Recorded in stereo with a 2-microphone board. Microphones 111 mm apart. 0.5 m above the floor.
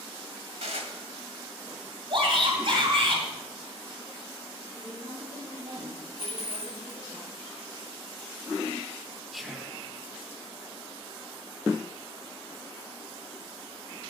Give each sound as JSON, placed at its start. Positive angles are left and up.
{"t": 0.6, "sound": "dishes clattering", "side_deg": -80, "distance_m": 1.5}
{"t": 2.1, "sound": "a shout", "side_deg": -55, "distance_m": 3.5}
{"t": 4.7, "sound": "a woman speaking", "side_deg": -70, "distance_m": 3.0}
{"t": 6.2, "sound": "a dropped coin", "side_deg": 70, "distance_m": 3.0}
{"t": 9.3, "sound": "whispering", "side_deg": 0, "distance_m": 2.5}